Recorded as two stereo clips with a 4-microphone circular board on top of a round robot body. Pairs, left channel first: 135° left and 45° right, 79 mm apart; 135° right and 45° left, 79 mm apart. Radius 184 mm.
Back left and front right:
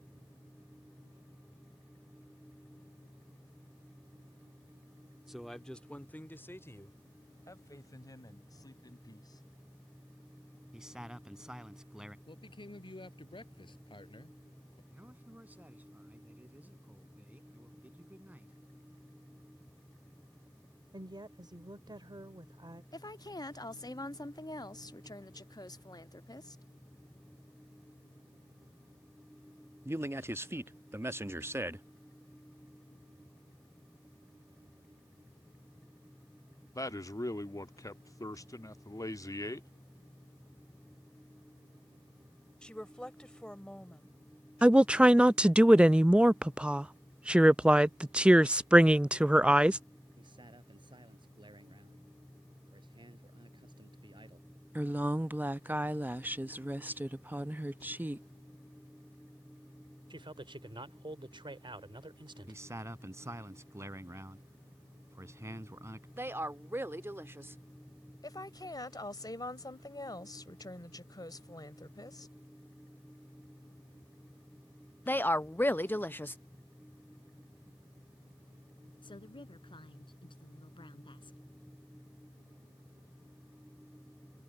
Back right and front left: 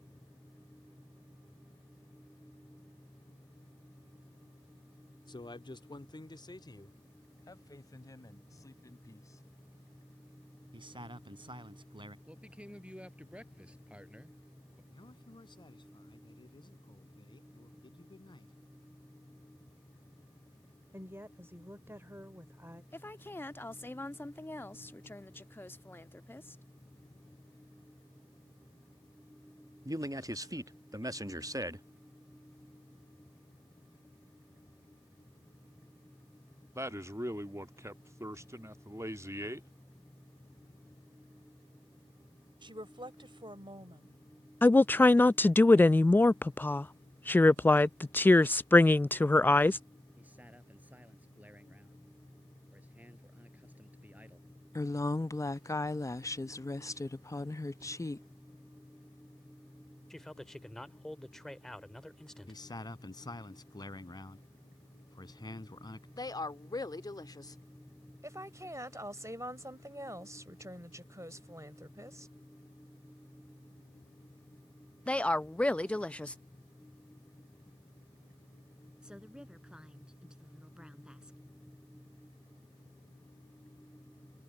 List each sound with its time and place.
5.3 s a man speaking: 130° right; by 9.4 s 175° left
10.7 s a man speaking: 35° left
12.3 s a man speaking: 120° left
14.9 s a man speaking: 115° right
20.9 s a woman speaking: 15° right
22.9 s a woman speaking: 165° left
29.9 s a man speaking: 10° left
36.8 s a man speaking: 95° left
42.6 s a woman speaking: 55° left
44.6 s a woman speaking: 105° right
50.2 s a man speaking: 25° right
54.8 s a woman speaking: 105° right
60.1 s a man speaking: 50° right
62.5 s a man speaking: 100° right
66.2 s a woman speaking: 105° right
68.2 s a woman speaking: 95° left
75.1 s a woman speaking: 165° left
79.0 s a woman speaking: 125° left